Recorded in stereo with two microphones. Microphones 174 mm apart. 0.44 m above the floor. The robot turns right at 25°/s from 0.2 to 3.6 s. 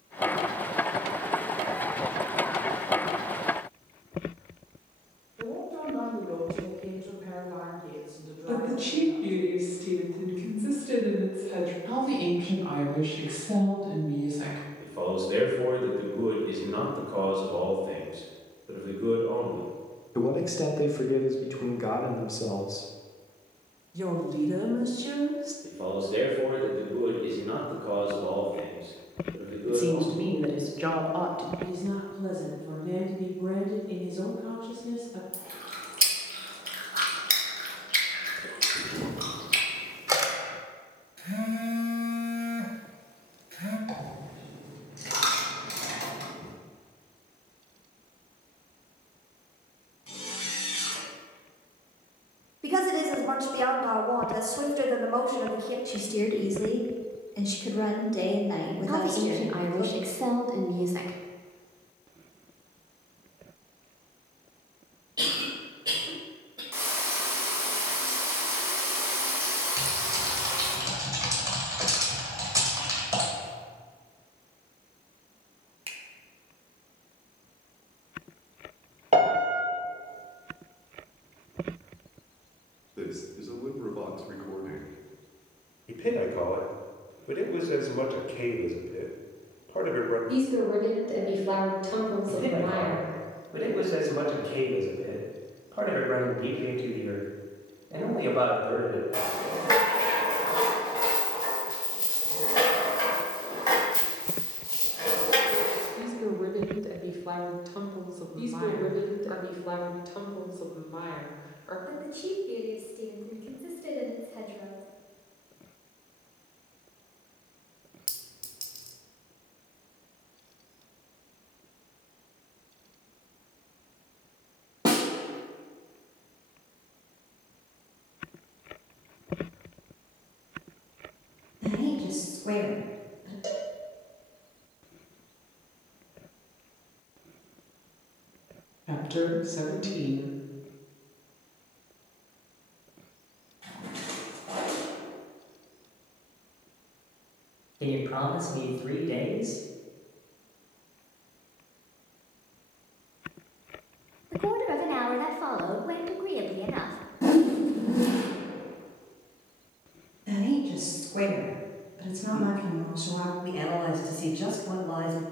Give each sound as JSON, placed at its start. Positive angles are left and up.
{"t": 5.4, "sound": "a woman speaking", "side_deg": -5, "distance_m": 1.2}
{"t": 8.5, "sound": "a woman speaking", "side_deg": -45, "distance_m": 2.5}
{"t": 11.8, "sound": "a woman speaking", "side_deg": -30, "distance_m": 2.5}
{"t": 14.8, "sound": "a man speaking", "side_deg": -20, "distance_m": 1.7}
{"t": 20.1, "sound": "a man speaking", "side_deg": 20, "distance_m": 0.7}
{"t": 23.9, "sound": "a woman speaking", "side_deg": -20, "distance_m": 0.9}
{"t": 25.6, "sound": "a man speaking", "side_deg": -35, "distance_m": 0.9}
{"t": 29.7, "sound": "a woman speaking", "side_deg": -10, "distance_m": 1.0}
{"t": 31.6, "sound": "a woman speaking", "side_deg": -30, "distance_m": 2.5}
{"t": 35.3, "sound": "chewing", "side_deg": -55, "distance_m": 1.3}
{"t": 38.8, "sound": "a camera shutter", "side_deg": -20, "distance_m": 0.8}
{"t": 41.2, "sound": "a phone buzzing", "side_deg": -65, "distance_m": 0.8}
{"t": 43.9, "sound": "a dropped coin", "side_deg": -80, "distance_m": 1.3}
{"t": 50.1, "sound": "a zipper", "side_deg": 30, "distance_m": 1.3}
{"t": 52.6, "sound": "a woman speaking", "side_deg": -20, "distance_m": 0.9}
{"t": 55.9, "sound": "a woman speaking", "side_deg": 20, "distance_m": 1.1}
{"t": 58.9, "sound": "a woman speaking", "side_deg": -15, "distance_m": 0.7}
{"t": 65.2, "sound": "a cough", "side_deg": -25, "distance_m": 1.8}
{"t": 66.7, "sound": "frying", "side_deg": -15, "distance_m": 1.3}
{"t": 69.8, "sound": "typing on a keyboard", "side_deg": -20, "distance_m": 1.5}
{"t": 75.9, "sound": "a finger snap", "side_deg": -35, "distance_m": 0.8}
{"t": 79.1, "sound": "a piano", "side_deg": -40, "distance_m": 1.6}
{"t": 83.0, "sound": "a man speaking", "side_deg": -5, "distance_m": 1.3}
{"t": 85.9, "sound": "a man speaking", "side_deg": 45, "distance_m": 1.1}
{"t": 90.3, "sound": "a woman speaking", "side_deg": -35, "distance_m": 1.8}
{"t": 92.3, "sound": "a man speaking", "side_deg": -20, "distance_m": 2.0}
{"t": 99.1, "sound": "a rattle", "side_deg": 20, "distance_m": 2.5}
{"t": 106.0, "sound": "a woman speaking", "side_deg": -25, "distance_m": 0.8}
{"t": 108.4, "sound": "a woman speaking", "side_deg": 25, "distance_m": 1.2}
{"t": 111.9, "sound": "a woman speaking", "side_deg": -15, "distance_m": 1.4}
{"t": 118.1, "sound": "a clink", "side_deg": 50, "distance_m": 0.8}
{"t": 124.8, "sound": "a snare drum", "side_deg": -20, "distance_m": 2.5}
{"t": 131.6, "sound": "a woman speaking", "side_deg": -60, "distance_m": 2.0}
{"t": 133.4, "sound": "a cowbell", "side_deg": -20, "distance_m": 1.0}
{"t": 138.9, "sound": "a woman speaking", "side_deg": 35, "distance_m": 1.4}
{"t": 143.6, "sound": "a splash", "side_deg": -35, "distance_m": 1.0}
{"t": 147.8, "sound": "a man speaking", "side_deg": 20, "distance_m": 1.8}
{"t": 154.3, "sound": "a woman speaking", "side_deg": -15, "distance_m": 0.8}
{"t": 157.2, "sound": "a whoosh", "side_deg": 15, "distance_m": 1.1}
{"t": 160.3, "sound": "a woman speaking", "side_deg": -65, "distance_m": 1.7}
{"t": 163.4, "sound": "a man speaking", "side_deg": 10, "distance_m": 2.0}